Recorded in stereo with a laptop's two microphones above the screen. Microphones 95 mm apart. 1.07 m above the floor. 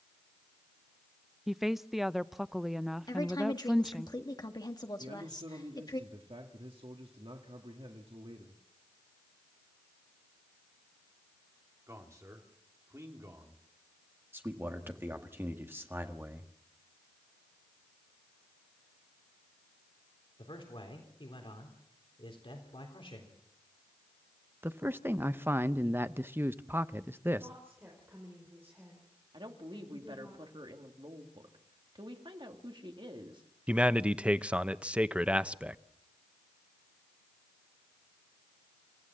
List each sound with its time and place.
1.5 s a woman speaking: 5° right (ahead or behind), 0.6 m
3.1 s a woman speaking: 45° left (ahead or behind), 1.8 m
5.0 s a man speaking: 80° right, 2.0 m
11.9 s a man speaking: 35° right (ahead or behind), 3 m
14.3 s a man speaking: 25° right (ahead or behind), 1.8 m
20.4 s a man speaking: 70° left (ahead or behind), 3.5 m
24.6 s a man speaking: 25° right (ahead or behind), 0.6 m
27.4 s a woman speaking: 25° right (ahead or behind), 4.5 m
29.3 s a woman speaking: 60° right (ahead or behind), 2.5 m
33.7 s a man speaking: 15° right (ahead or behind), 0.8 m